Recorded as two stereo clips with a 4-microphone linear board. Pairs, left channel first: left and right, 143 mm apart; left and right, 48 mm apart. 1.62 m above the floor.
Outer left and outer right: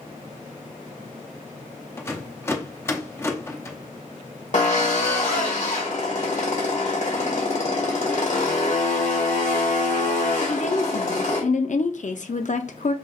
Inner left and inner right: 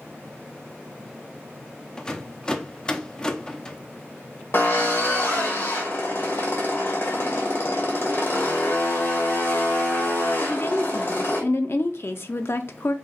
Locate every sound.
2.0 s a rattle: 20° left (ahead or behind), 0.6 m
4.5 s a drill: 60° left (ahead or behind), 1.9 m
10.4 s a woman speaking: 60° left (ahead or behind), 0.6 m